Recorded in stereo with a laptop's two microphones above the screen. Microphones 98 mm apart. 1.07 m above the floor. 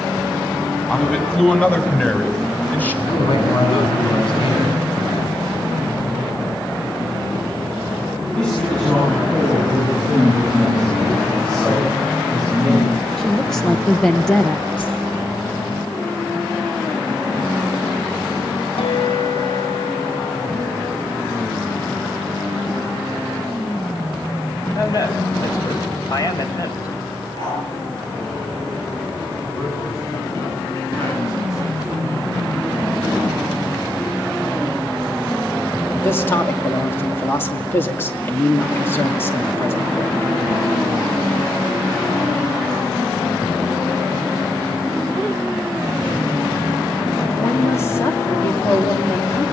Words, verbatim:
Out of it flew another canary, and she flew right around us. This is all it looks like a vendetta. I am at this. This topic belongs to the philosophy of physics and need not concern us in the present period. One must suffer before one may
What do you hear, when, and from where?
0.9 s a man speaking: 15° left (ahead or behind), 6.5 m; by 3.0 s 20° left (ahead or behind), 5 m
3.0 s a man speaking: 65° left (ahead or behind), 10 m
8.4 s a man speaking: 10° left (ahead or behind), 9.5 m
13.2 s a woman speaking: 5° left (ahead or behind), 1.0 m
14.8 s a whoosh: 70° left (ahead or behind), 4.5 m
18.8 s a guitar: 75° left (ahead or behind), 3 m
24.8 s a man speaking: 40° left (ahead or behind), 6 m
27.4 s a dog barking: 45° left (ahead or behind), 7 m
29.4 s a man speaking: 35° left (ahead or behind), 7.5 m
35.9 s a man speaking: 20° left (ahead or behind), 2.5 m
47.4 s a woman speaking: 25° left (ahead or behind), 3 m